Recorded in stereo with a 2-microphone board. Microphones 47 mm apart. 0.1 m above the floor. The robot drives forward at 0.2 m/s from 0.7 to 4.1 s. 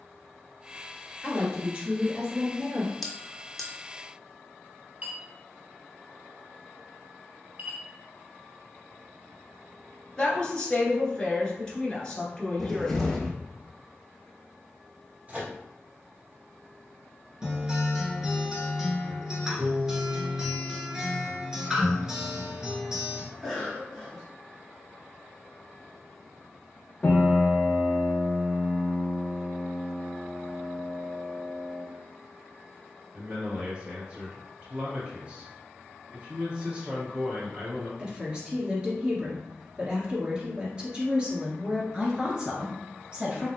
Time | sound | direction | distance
1.2 | a woman speaking | 30° right (ahead or behind) | 1.8 m
3.0 | a bell | 5° left (ahead or behind) | 0.9 m
5.0 | a clink | 35° right (ahead or behind) | 1.9 m
10.2 | a woman speaking | 20° left (ahead or behind) | 1.1 m
12.6 | a cupboard door | 15° left (ahead or behind) | 1.1 m
15.3 | a microwave | 35° right (ahead or behind) | 1.6 m
17.4 | a guitar | 15° right (ahead or behind) | 1.4 m
23.3 | a cough | centre (ahead or behind) | 1.4 m
27.0 | a piano | 20° left (ahead or behind) | 1.2 m
33.1 | a man speaking | 25° right (ahead or behind) | 2 m
38.0 | a woman speaking | 20° right (ahead or behind) | 1.8 m
41.9 | a woman speaking | 20° right (ahead or behind) | 1.6 m